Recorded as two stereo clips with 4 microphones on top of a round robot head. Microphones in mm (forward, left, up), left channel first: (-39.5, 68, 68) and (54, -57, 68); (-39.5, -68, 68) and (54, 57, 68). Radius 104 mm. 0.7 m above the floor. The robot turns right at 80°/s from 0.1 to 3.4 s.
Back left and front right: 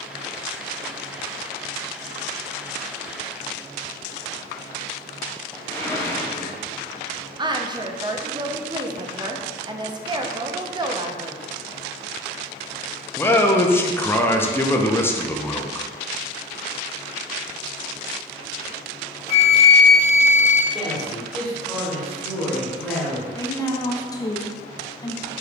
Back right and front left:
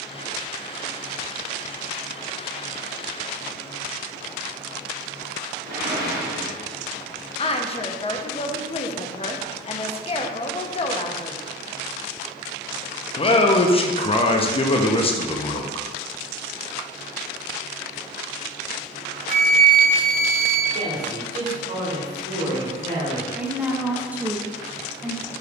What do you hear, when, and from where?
5.6 s a whoosh: 50° left, 1.2 m
7.4 s a woman speaking: 100° right, 0.6 m
13.2 s a man speaking: 165° right, 0.6 m
19.3 s a flute: 90° left, 1.6 m
20.7 s a man speaking: 40° left, 2 m
23.4 s a woman speaking: 115° left, 0.7 m